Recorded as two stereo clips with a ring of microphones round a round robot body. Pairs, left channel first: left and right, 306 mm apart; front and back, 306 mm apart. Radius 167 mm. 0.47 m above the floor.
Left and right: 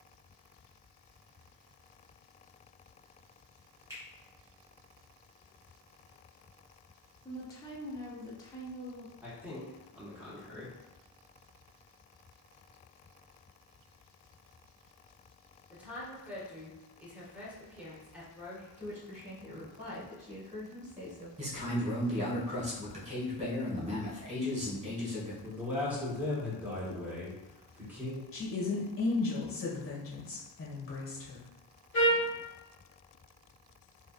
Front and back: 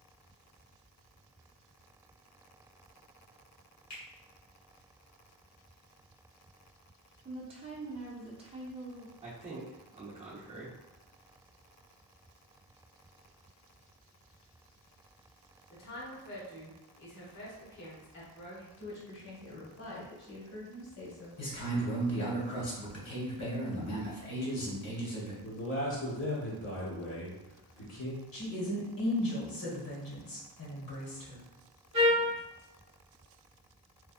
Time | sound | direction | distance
3.9 | a finger snap | 10° right | 1.6 m
7.2 | a woman speaking | 150° left | 0.7 m
9.2 | a man speaking | 165° right | 0.9 m
15.7 | a woman speaking | 5° right | 1.5 m
18.8 | a woman speaking | 25° right | 1.7 m
21.4 | a man speaking | 25° right | 1.8 m
25.4 | a man speaking | 5° right | 1.5 m
28.3 | a woman speaking | 45° left | 1.8 m
31.9 | a trumpet | 115° left | 1.5 m